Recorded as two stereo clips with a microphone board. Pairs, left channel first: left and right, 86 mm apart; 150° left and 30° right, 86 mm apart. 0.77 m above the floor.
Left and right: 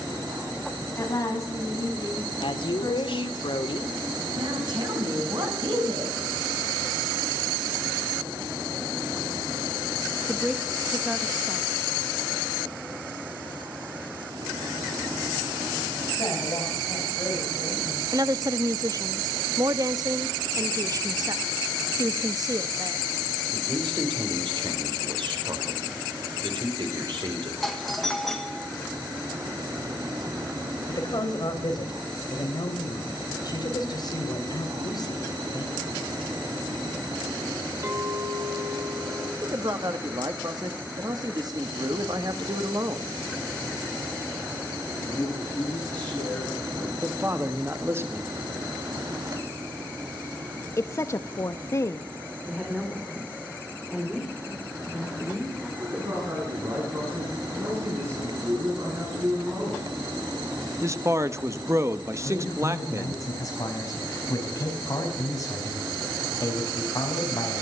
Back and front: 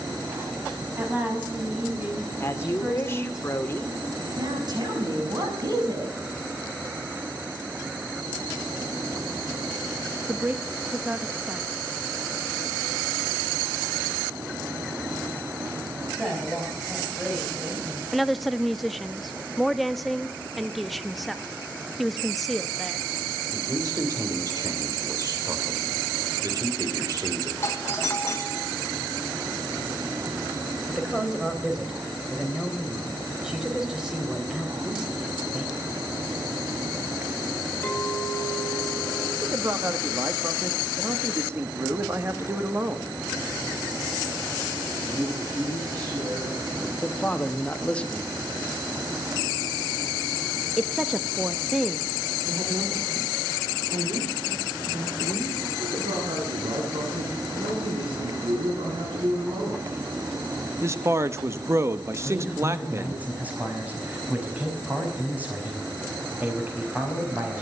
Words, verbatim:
At last, when you read. As you wish, Brody. Now tell me, what is it? The brick is out of sight. Another set of musicians, more dancing, and Gish himself. He was concealed there. The instantaneous change was startling. The two figures soon disappeared. Because of our visit, with a known woman, she took us to see what happened. You can drop out if you like, but I'll see this thing through if I have to do it alone. Don't bother me not listening. It's such a poor thing. You have no one. And you? This barge was rowed by six black men. Esquires would take part in the survey. They would be followed by a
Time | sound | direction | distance
1.0 | a woman speaking | 35° left | 6.5 m
2.4 | a woman speaking | 90° left | 1.8 m
4.4 | a woman speaking | 65° right | 5.5 m
10.3 | a woman speaking | 45° right | 1.0 m
16.2 | a woman speaking | 45° left | 5.5 m
18.1 | a woman speaking | 120° right | 0.6 m
23.5 | a man speaking | 70° right | 3.5 m
27.6 | a doorbell | straight behind | 1.7 m
30.9 | a woman speaking | 55° left | 3.5 m
37.8 | a clink | 140° right | 2 m
39.4 | a man speaking | 80° right | 1.6 m
45.0 | a man speaking | 15° left | 9 m
47.0 | a man speaking | 140° right | 1.5 m
50.8 | a woman speaking | 50° left | 0.6 m
52.5 | a woman speaking | 10° right | 3 m
55.8 | a man speaking | 40° right | 7.5 m
60.8 | a man speaking | 60° right | 0.9 m
62.2 | a man speaking | 40° left | 5 m